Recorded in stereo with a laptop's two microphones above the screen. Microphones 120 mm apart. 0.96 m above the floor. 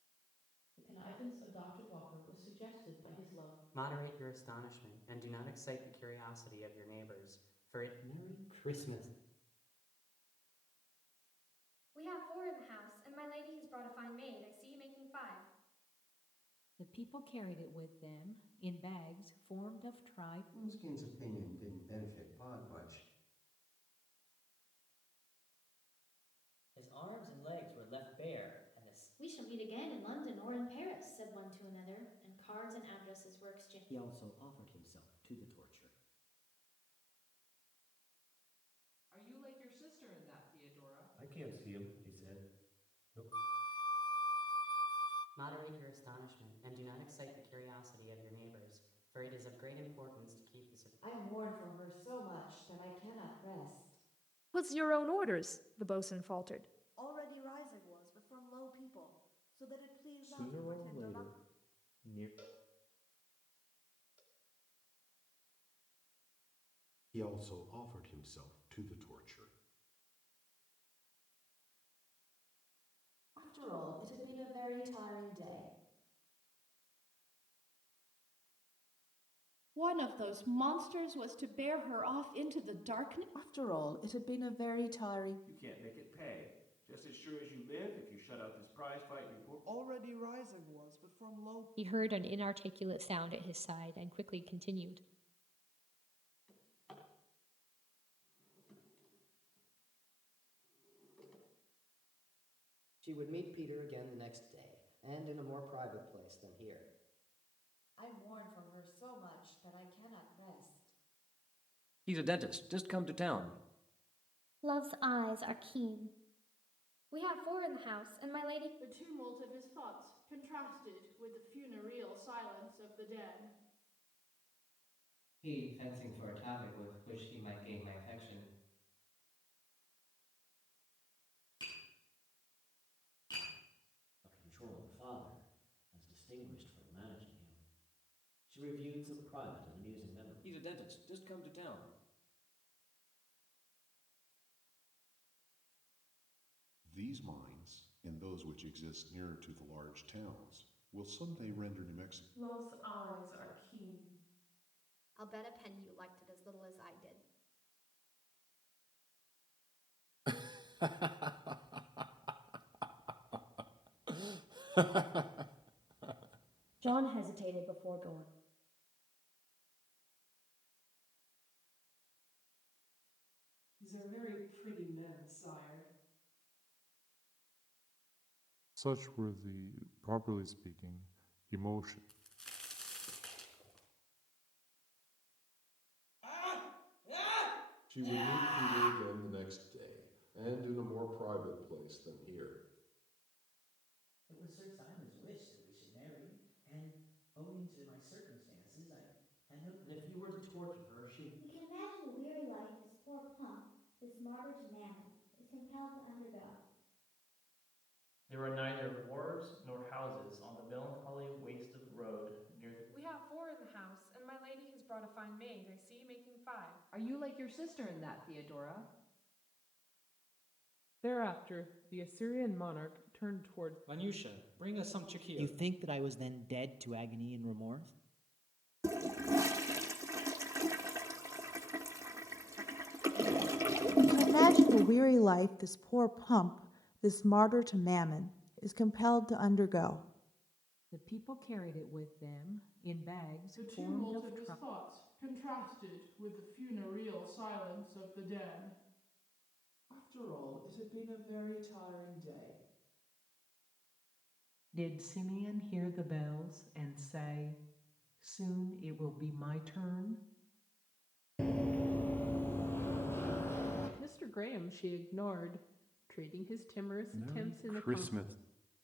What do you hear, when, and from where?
0.8 s a woman speaking: 60° left (ahead or behind), 4.5 m; by 3.6 s 65° left (ahead or behind), 2.5 m
3.7 s a man speaking: 30° left (ahead or behind), 3.5 m
8.0 s a man speaking: 65° left (ahead or behind), 3.5 m
11.9 s a woman speaking: centre (ahead or behind), 4 m
16.8 s a woman speaking: 50° left (ahead or behind), 1.2 m
20.5 s a man speaking: 25° left (ahead or behind), 8 m
26.8 s a man speaking: 60° left (ahead or behind), 5 m
29.2 s a woman speaking: 70° left (ahead or behind), 3.5 m
33.9 s a man speaking: 50° left (ahead or behind), 1.5 m
39.1 s a woman speaking: centre (ahead or behind), 9 m
41.2 s a man speaking: 15° right (ahead or behind), 4.5 m
43.3 s a flute: 40° left (ahead or behind), 0.5 m
45.4 s a man speaking: 35° right (ahead or behind), 3.5 m
51.0 s a woman speaking: 60° left (ahead or behind), 3 m
54.5 s a woman speaking: 5° left (ahead or behind), 0.6 m
57.0 s a woman speaking: 35° left (ahead or behind), 2 m
60.2 s a man speaking: 60° left (ahead or behind), 1.1 m
62.4 s a cowbell: 15° right (ahead or behind), 2 m
67.1 s a man speaking: 5° left (ahead or behind), 2.5 m
73.4 s a woman speaking: 35° right (ahead or behind), 7 m
79.8 s a woman speaking: 75° right (ahead or behind), 1.6 m
83.3 s a woman speaking: 35° left (ahead or behind), 1.2 m
85.5 s a man speaking: 20° left (ahead or behind), 8 m
89.7 s a woman speaking: 75° right (ahead or behind), 1.2 m
91.8 s a woman speaking: 60° right (ahead or behind), 0.7 m
96.5 s a drawer: 5° left (ahead or behind), 3 m
103.0 s a man speaking: 60° right (ahead or behind), 2.5 m
108.0 s a woman speaking: 50° left (ahead or behind), 5 m
112.1 s a man speaking: 5° right (ahead or behind), 1.3 m
114.6 s a woman speaking: 50° right (ahead or behind), 0.9 m
117.1 s a woman speaking: 40° right (ahead or behind), 1.3 m
118.8 s a woman speaking: 20° right (ahead or behind), 2.5 m
125.4 s a man speaking: 75° left (ahead or behind), 8 m
131.6 s tapping: 35° left (ahead or behind), 8 m
134.2 s a man speaking: 5° right (ahead or behind), 5.5 m
140.4 s a man speaking: 65° left (ahead or behind), 2.5 m
146.8 s a man speaking: 70° right (ahead or behind), 1.4 m
152.3 s a woman speaking: 25° left (ahead or behind), 10 m
155.2 s a woman speaking: centre (ahead or behind), 3 m
160.3 s laughter: 40° right (ahead or behind), 0.6 m
166.8 s a woman speaking: 55° right (ahead or behind), 1.4 m
173.8 s a woman speaking: 75° left (ahead or behind), 8 m
178.8 s a man speaking: 30° right (ahead or behind), 0.6 m
182.1 s a crack: 5° left (ahead or behind), 4 m
186.2 s a scream: 65° left (ahead or behind), 5.5 m
187.9 s a man speaking: 50° right (ahead or behind), 3.5 m
194.3 s a man speaking: 35° left (ahead or behind), 5 m
199.8 s a man speaking: 40° left (ahead or behind), 9 m
201.4 s a woman speaking: 85° left, 6 m
208.3 s a man speaking: 5° left (ahead or behind), 6 m
212.9 s a woman speaking: centre (ahead or behind), 5.5 m
216.9 s a woman speaking: 5° left (ahead or behind), 1.3 m
221.0 s a woman speaking: 15° left (ahead or behind), 0.8 m
223.9 s a man speaking: 55° right (ahead or behind), 1.5 m
225.4 s a man speaking: 60° right (ahead or behind), 0.6 m
228.8 s a toilet flushing: 25° right (ahead or behind), 1.3 m
234.0 s a woman speaking: 30° left (ahead or behind), 0.6 m
240.9 s a woman speaking: 25° left (ahead or behind), 0.6 m
243.6 s a woman speaking: 20° left (ahead or behind), 6 m
249.9 s a woman speaking: 35° left (ahead or behind), 9 m
254.7 s a woman speaking: 10° right (ahead or behind), 1.1 m
261.4 s running footsteps: 5° left (ahead or behind), 1.0 m; by 263.9 s 20° left (ahead or behind), 2 m
264.0 s a woman speaking: 25° left (ahead or behind), 0.7 m
267.1 s a man speaking: 15° right (ahead or behind), 0.7 m